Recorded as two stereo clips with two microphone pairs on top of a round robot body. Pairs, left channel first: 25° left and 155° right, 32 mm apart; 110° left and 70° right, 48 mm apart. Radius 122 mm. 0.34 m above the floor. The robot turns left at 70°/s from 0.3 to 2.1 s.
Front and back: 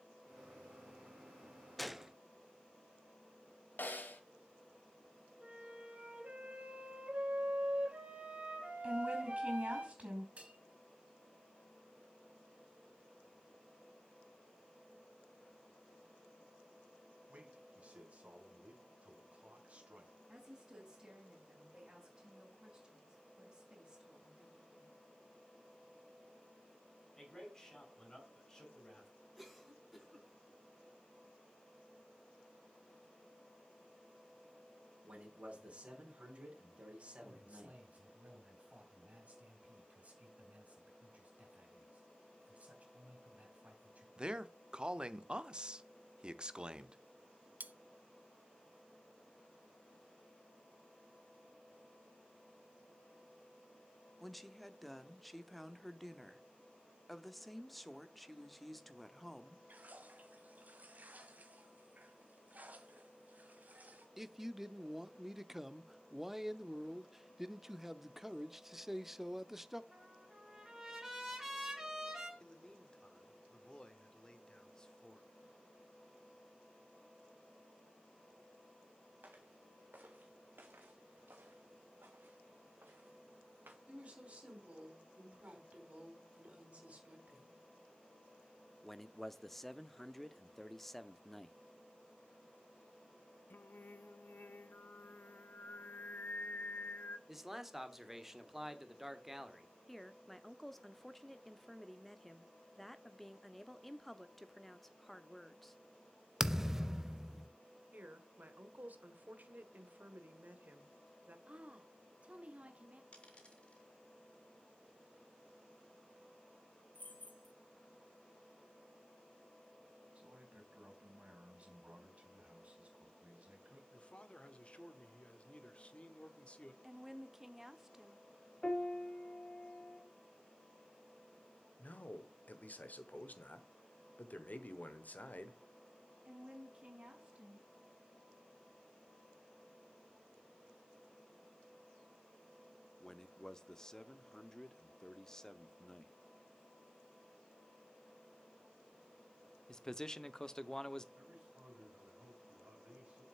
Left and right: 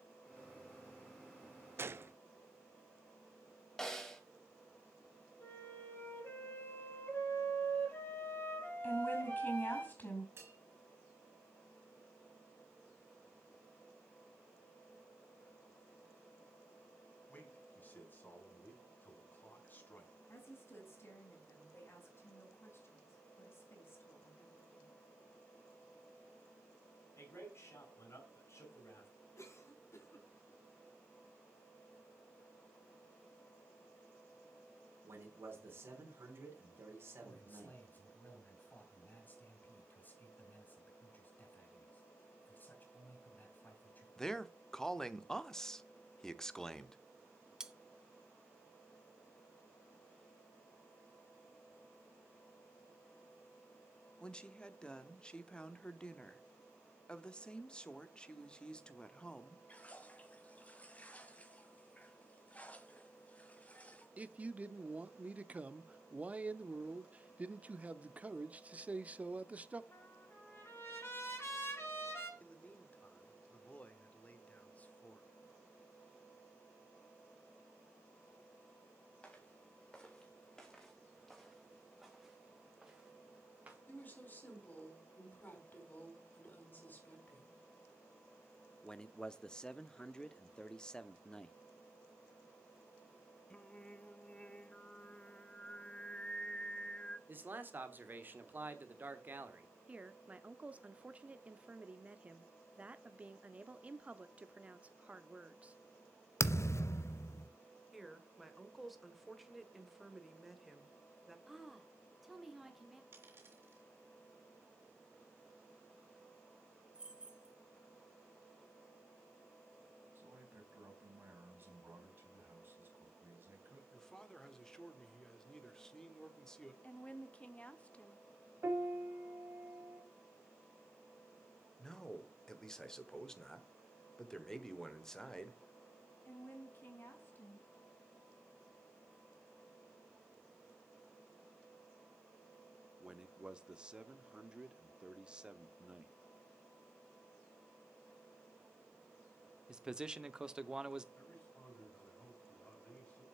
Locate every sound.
1.8 s a gunshot: 60° right, 0.7 m; by 2.1 s 80° right, 0.7 m
3.8 s a snare drum: 35° left, 2 m
5.4 s a flute: 155° left, 5 m
8.8 s a woman speaking: 160° left, 5.5 m
10.4 s a bell: 105° right, 3.5 m
17.3 s a man speaking: 155° left, 3.5 m
20.3 s a woman speaking: 140° left, 4 m
27.2 s a man speaking: 100° left, 4.5 m
29.4 s a cough: 120° left, 4 m
35.0 s a man speaking: 105° right, 3.5 m
37.2 s a man speaking: 160° left, 5 m
44.2 s a man speaking: 175° left, 1.0 m
47.6 s cutlery clinking: 150° right, 0.8 m
54.2 s a woman speaking: 110° left, 1.2 m
59.7 s a splash: 170° left, 1.7 m
64.2 s a man speaking: 85° right, 0.9 m
69.9 s a trumpet: 130° left, 4 m
72.4 s a man speaking: 80° left, 1.6 m
79.2 s footsteps: straight behind, 3.5 m; by 83.8 s 130° right, 2.0 m
83.9 s a woman speaking: 160° left, 5 m
88.8 s a man speaking: 100° left, 0.8 m
93.5 s singing: 45° left, 0.6 m
97.3 s a man speaking: 80° right, 1.7 m
99.9 s a woman speaking: 55° right, 0.8 m
106.4 s a thud: 130° left, 0.6 m
107.9 s a woman speaking: 160° right, 1.5 m
111.5 s a woman speaking: 160° right, 1.3 m
113.1 s a dropped coin: 30° right, 3 m
117.0 s keys jangling: 5° left, 1.3 m
120.2 s a man speaking: 110° right, 4 m
123.9 s a man speaking: 50° left, 1.5 m
126.8 s a woman speaking: 135° left, 1.1 m
128.6 s a piano: 35° right, 2 m
131.8 s a man speaking: 40° left, 1.5 m
136.2 s a woman speaking: 150° left, 5 m
143.0 s a man speaking: 20° right, 0.9 m
149.7 s a man speaking: 10° right, 0.8 m
151.2 s a man speaking: 170° left, 4 m